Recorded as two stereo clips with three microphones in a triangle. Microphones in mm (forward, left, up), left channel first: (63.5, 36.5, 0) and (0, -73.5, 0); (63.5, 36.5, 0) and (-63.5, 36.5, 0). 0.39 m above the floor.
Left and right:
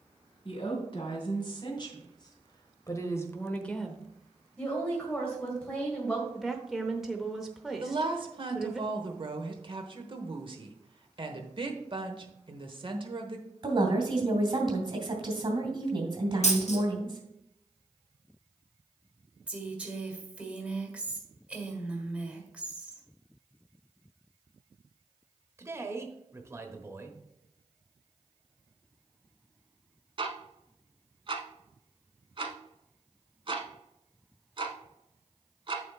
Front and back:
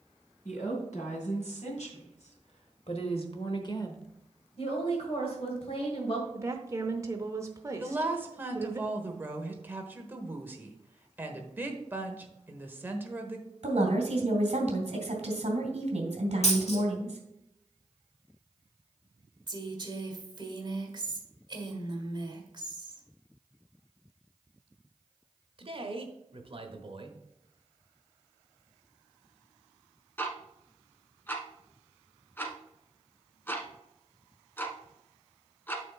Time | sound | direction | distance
0.5 | a woman speaking | 15° left | 3 m
4.6 | a woman speaking | 20° right | 1.9 m
6.3 | a woman speaking | 155° left | 0.8 m
7.8 | a woman speaking | 115° right | 1.1 m
13.6 | a woman speaking | 160° right | 2.5 m
16.4 | a dropped coin | 35° left | 2.5 m
19.5 | a woman speaking | 165° left | 1.6 m
25.6 | a man speaking | straight behind | 1.1 m
30.2 | ticking | 75° right | 0.9 m